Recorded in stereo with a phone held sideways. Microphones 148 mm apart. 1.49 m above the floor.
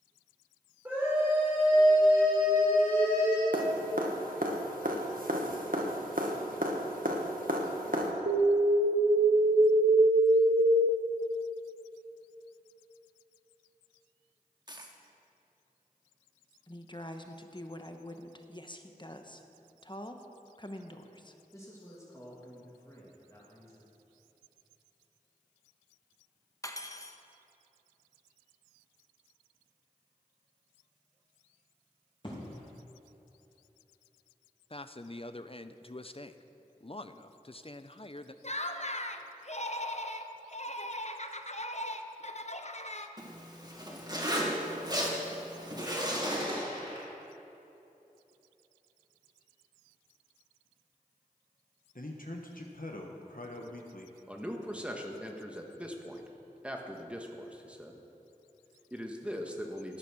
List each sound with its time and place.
0.8 s a scream: 15° right (ahead or behind), 4 m
3.5 s dripping: 70° right (ahead or behind), 1.5 m
8.3 s an alarm: 70° right (ahead or behind), 0.7 m
14.7 s a dropped coin: 30° right (ahead or behind), 1.0 m
16.7 s a woman speaking: 30° left (ahead or behind), 0.9 m
21.5 s a man speaking: 20° left (ahead or behind), 2.5 m
26.6 s cutlery clinking: 20° left (ahead or behind), 0.8 m
32.2 s an explosion: 35° left (ahead or behind), 2.5 m
34.7 s a man speaking: 40° left (ahead or behind), 0.5 m
38.4 s laughter: 50° left (ahead or behind), 1.0 m
43.2 s a zipper: 25° right (ahead or behind), 1.9 m
46.2 s a gunshot: 35° right (ahead or behind), 3 m
52.0 s a man speaking: 70° left (ahead or behind), 1.1 m
54.3 s a man speaking: 10° right (ahead or behind), 1.3 m